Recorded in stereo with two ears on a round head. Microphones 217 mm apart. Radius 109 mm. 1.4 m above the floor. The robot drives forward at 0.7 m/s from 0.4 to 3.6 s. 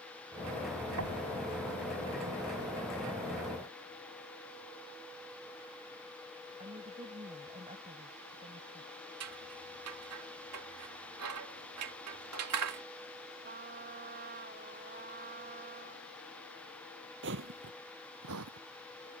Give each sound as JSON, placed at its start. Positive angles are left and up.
{"t": 1.0, "sound": "knocking", "side_deg": -65}
{"t": 6.6, "sound": "a woman speaking", "side_deg": -30}
{"t": 9.2, "sound": "scissors", "side_deg": -70}
{"t": 13.4, "sound": "a trumpet", "side_deg": -40}
{"t": 17.2, "sound": "footsteps", "side_deg": -50}